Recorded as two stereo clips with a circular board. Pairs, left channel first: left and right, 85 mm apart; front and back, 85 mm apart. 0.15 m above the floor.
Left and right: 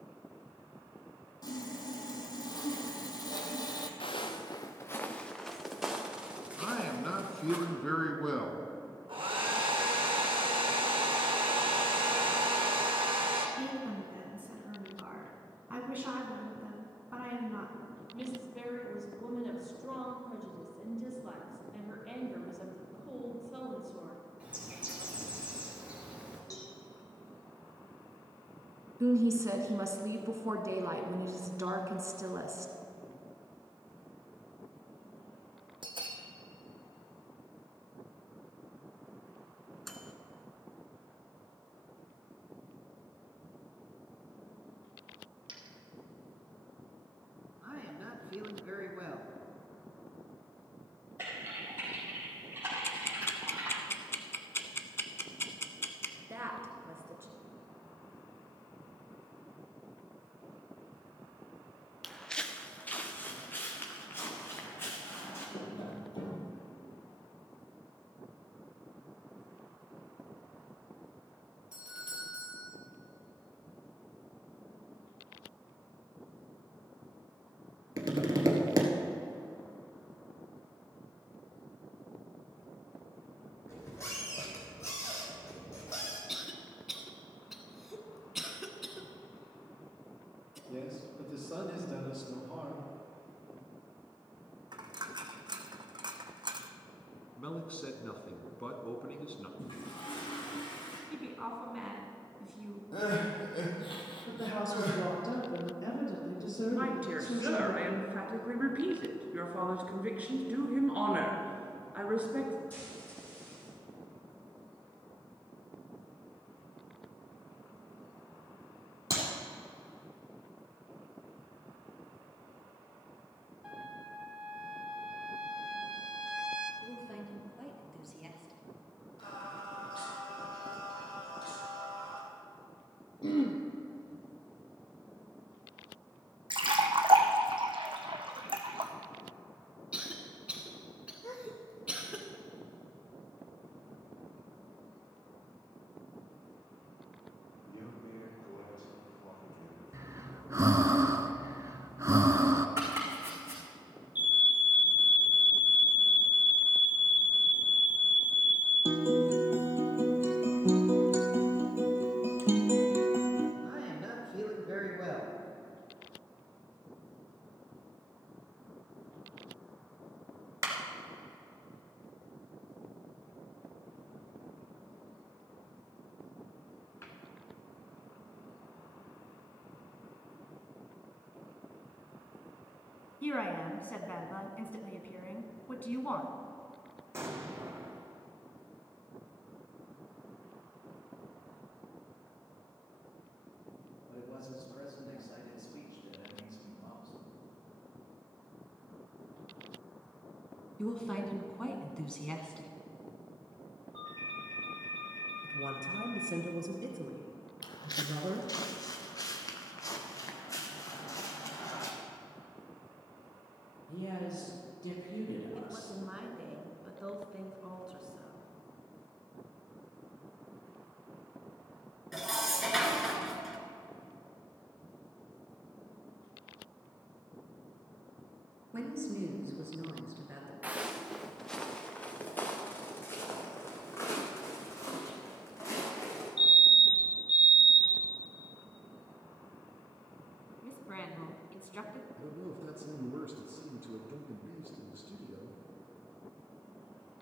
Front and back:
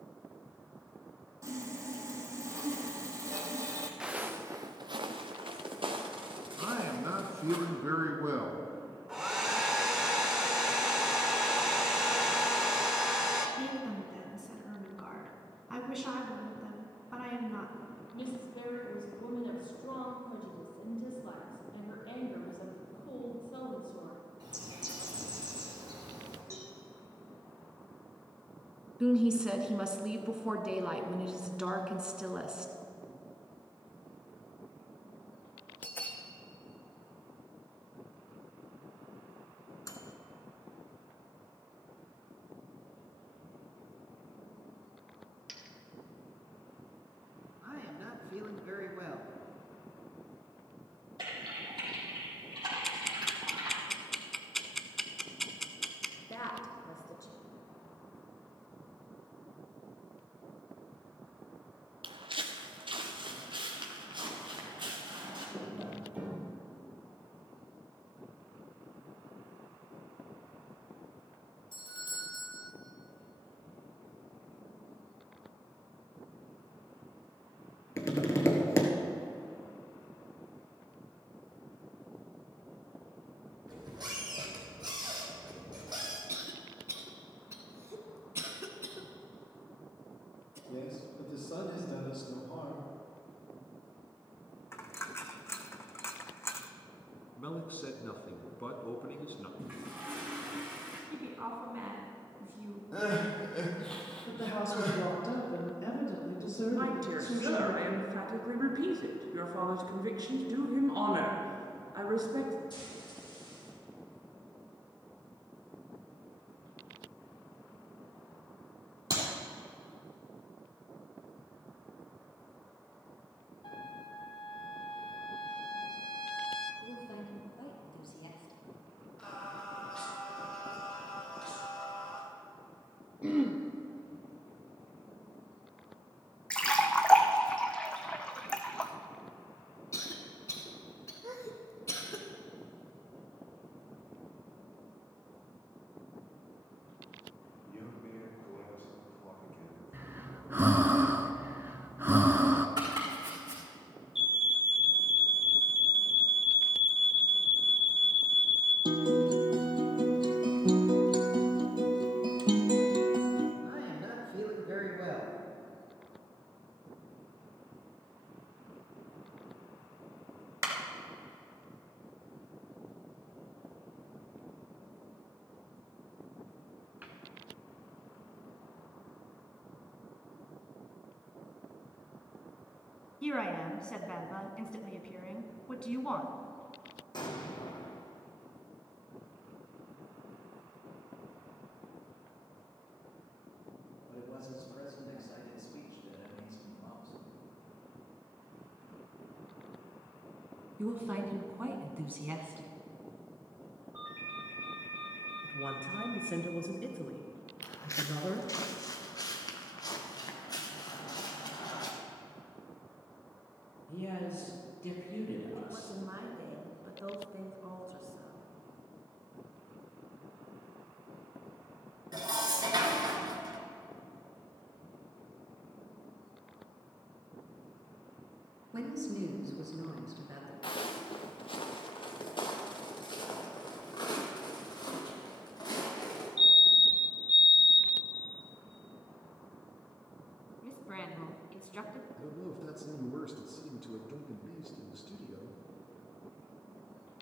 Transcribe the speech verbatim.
I am not feeling very well. Shame on them, said Ermengarde. I wish I were one of them, but I am not. Missus Barrett was a woman of strong prejudice and dislikes, and her anger was of the cold, sullen sort. Whom he said he must leave before daylight when it is dark and stillest. I am not feeling very well. That was the change. Yes, but the sun has done us no harm. Melek said nothing, but opening his nose. You'd be awful mad if you... But the house was locked up and evidently deserted. My dear sir, I emphatically repeat it. Your father's convictions do him honor. I respect... Here I am, said Bantha, instantly appearing. What do you want? But it was his present excited speech that amazed me most. You will find him quite enthusiastic. At one time, the center was in Italy. At another... He has deputed us. It was in my day, but those things alter so. When this news was noised about the... Miss Brandwell instructed... I don't know if that's any worse than sitting to a drunken beast in the studio.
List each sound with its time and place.
1.4 s sawing: 125° left, 1.1 m
4.0 s footsteps: 100° left, 1.3 m; by 7.6 s 160° right, 4 m
6.6 s a man speaking: 170° left, 1.3 m
9.1 s a hair dryer: 100° right, 2 m
13.6 s a woman speaking: 100° right, 1.7 m
18.1 s a woman speaking: straight ahead, 3.5 m
24.4 s a bird: 160° right, 3 m
26.5 s a cowbell: 125° left, 2.5 m
29.0 s a woman speaking: 105° right, 1.3 m
35.8 s a bell: 70° right, 1.4 m
39.9 s a microwave: 5° left, 1.1 m
45.5 s a dropped coin: 95° right, 1.9 m
47.6 s a man speaking: 140° right, 1.2 m
51.2 s typing on a keyboard: 150° right, 4 m
52.8 s ticking: 85° left, 0.8 m
56.3 s a woman speaking: 35° right, 1.9 m
62.0 s footsteps: straight behind, 0.9 m; by 65.4 s 150° left, 4.5 m
65.5 s tapping: 110° left, 3 m
71.7 s a doorbell: 10° right, 5 m
78.0 s tapping: 50° right, 1.5 m
83.7 s a squeak: 145° left, 3 m
86.3 s a cough: 175° right, 1.2 m
90.7 s a man speaking: 5° right, 4.5 m
94.7 s a dropped coin: 60° right, 0.9 m
97.4 s a man speaking: 40° left, 1.3 m
99.6 s a toilet flushing: 110° left, 3 m
101.1 s a woman speaking: 170° right, 1.6 m
102.9 s crying: 80° left, 2.5 m
104.2 s a woman speaking: 50° left, 3.5 m
106.7 s a woman speaking: 160° right, 2 m
112.7 s frying: 20° left, 5 m
119.1 s a clap: 140° right, 3.5 m
123.6 s a trumpet: 10° right, 1.3 m
126.8 s a woman speaking: straight ahead, 2.5 m
129.2 s singing: 80° left, 4.5 m
133.2 s throat clearing: 105° left, 1.4 m
136.5 s a splash: 80° right, 1.4 m
139.9 s a cough: 20° right, 1.4 m
141.2 s a gasp: 140° left, 1.4 m
147.7 s a man speaking: 65° left, 4 m
149.9 s breathing: 125° right, 0.8 m
152.8 s chopping: 150° right, 4.5 m
154.2 s a fire alarm: 110° right, 2.5 m
158.8 s a guitar: 155° right, 1.1 m
163.6 s a man speaking: 175° right, 5 m
170.6 s a clap: 135° right, 2 m
177.0 s a cupboard door: 120° left, 1.8 m
183.2 s a woman speaking: 60° left, 1.1 m
187.1 s an explosion: 30° right, 1.4 m
194.1 s a man speaking: 45° left, 4.5 m
200.8 s a woman speaking: 155° left, 1.2 m
203.9 s a ringtone: 120° left, 3.5 m
205.4 s a woman speaking: 75° right, 1.7 m
207.6 s footsteps: 60° left, 0.7 m; by 211.9 s 40° left, 3 m
213.9 s a man speaking: 60° left, 4.5 m
215.6 s a woman speaking: 160° right, 1.5 m
222.1 s dishes clattering: 175° right, 1.6 m
228.7 s a woman speaking: 145° right, 3 m
230.6 s footsteps: 20° right, 1.2 m; by 236.3 s 35° left, 6 m
236.4 s a fire alarm: 135° right, 2.5 m
240.6 s a woman speaking: 55° left, 1.1 m
242.2 s a man speaking: 95° right, 1.3 m